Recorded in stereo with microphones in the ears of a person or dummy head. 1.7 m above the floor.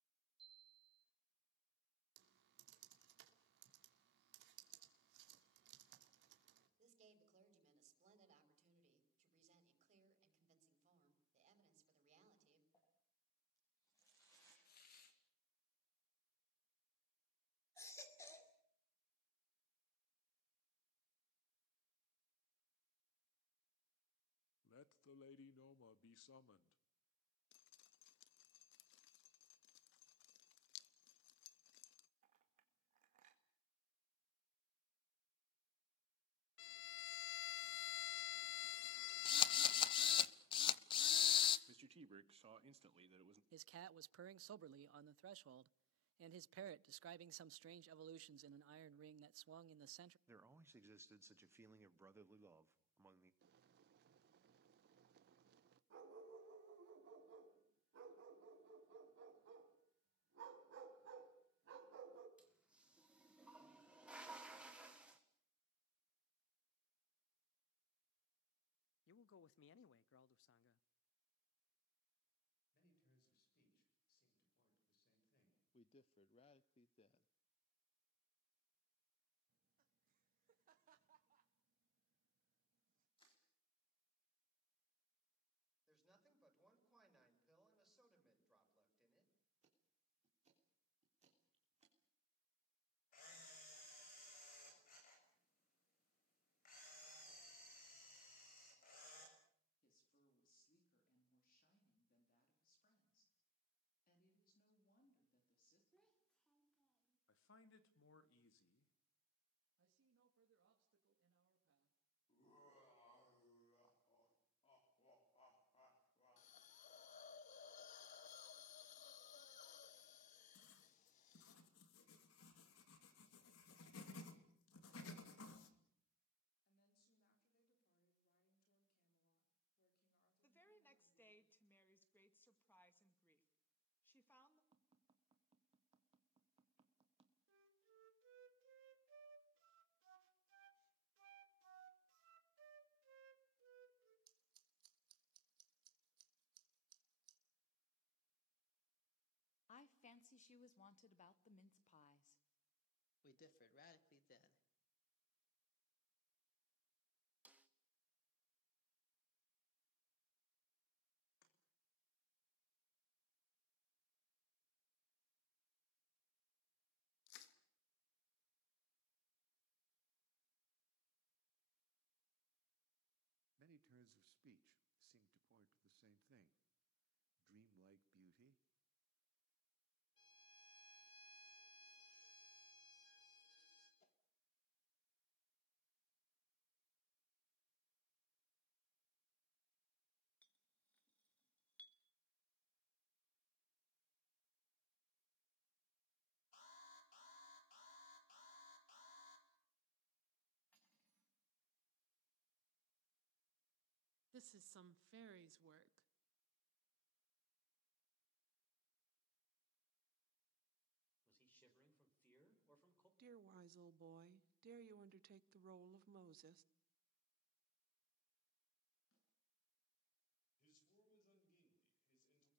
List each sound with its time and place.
0.4 s a chime: centre (ahead or behind), 4.5 m
2.2 s typing on a keyboard: 65° right (ahead or behind), 2.5 m
6.8 s a woman speaking: 40° right (ahead or behind), 5 m
12.7 s crumpling: 15° left (ahead or behind), 7.5 m
14.7 s a hiss: 50° left (ahead or behind), 2 m
17.8 s a baby crying: 15° left (ahead or behind), 2.5 m
24.6 s a man speaking: 70° left (ahead or behind), 0.9 m
27.5 s dripping: 70° left (ahead or behind), 0.7 m
32.2 s a clink: 45° right (ahead or behind), 1.9 m
36.6 s a violin: 70° left (ahead or behind), 0.6 m
39.2 s a drill: 30° left (ahead or behind), 1.0 m
41.7 s a man speaking: 35° right (ahead or behind), 1.0 m
43.5 s a man speaking: 80° right, 0.5 m
50.3 s a man speaking: 20° right (ahead or behind), 0.9 m
53.4 s boiling: 60° right (ahead or behind), 0.9 m
55.9 s a dog barking: 70° right (ahead or behind), 3.5 m
62.4 s a toilet flushing: 5° right (ahead or behind), 1.9 m
69.1 s a man speaking: 70° left (ahead or behind), 0.6 m
72.7 s a man speaking: 55° left (ahead or behind), 8 m
75.7 s a man speaking: 35° left (ahead or behind), 0.5 m
79.5 s laughter: 45° right (ahead or behind), 1.5 m
83.2 s crushing: 25° left (ahead or behind), 3.5 m
85.9 s a man speaking: centre (ahead or behind), 7.5 m
89.6 s ticking: 35° right (ahead or behind), 3.5 m
93.1 s a camera shutter: 45° left (ahead or behind), 6.5 m
99.8 s a woman speaking: 50° left (ahead or behind), 4.5 m
105.9 s a child speaking: 5° left (ahead or behind), 3 m
107.3 s a man speaking: 70° left (ahead or behind), 2.0 m
109.8 s a man speaking: 80° right, 3 m
112.3 s laughter: 35° left (ahead or behind), 4 m
116.4 s a hiss: 45° left (ahead or behind), 1.1 m
120.5 s writing: 80° left, 2.5 m
126.7 s a woman speaking: 50° left (ahead or behind), 4.5 m
130.4 s a woman speaking: 15° left (ahead or behind), 2.5 m
134.7 s tapping: 35° right (ahead or behind), 1.4 m
137.5 s a flute: 75° right (ahead or behind), 2.5 m
144.3 s scissors: 30° right (ahead or behind), 1.6 m
149.7 s a woman speaking: 40° left (ahead or behind), 1.2 m
153.2 s a man speaking: 55° left (ahead or behind), 1.6 m
157.4 s a snare drum: 10° right (ahead or behind), 0.8 m
161.4 s chopping: 55° left (ahead or behind), 3 m
167.3 s crushing: 60° left (ahead or behind), 1.6 m
173.6 s a man speaking: 60° right (ahead or behind), 0.8 m
180.2 s a violin: 25° left (ahead or behind), 5 m
184.0 s a whoosh: 40° left (ahead or behind), 2.0 m
190.4 s a clink: 10° left (ahead or behind), 2.0 m
196.5 s an alarm: 50° left (ahead or behind), 4.5 m
200.7 s cutlery clinking: 10° left (ahead or behind), 7 m
204.3 s a woman speaking: 70° right (ahead or behind), 0.7 m
211.2 s a man speaking: 10° left (ahead or behind), 5.5 m
213.2 s a woman speaking: 55° right (ahead or behind), 0.9 m
219.1 s a snare drum: 70° left (ahead or behind), 9.5 m
220.6 s a man speaking: 50° left (ahead or behind), 8 m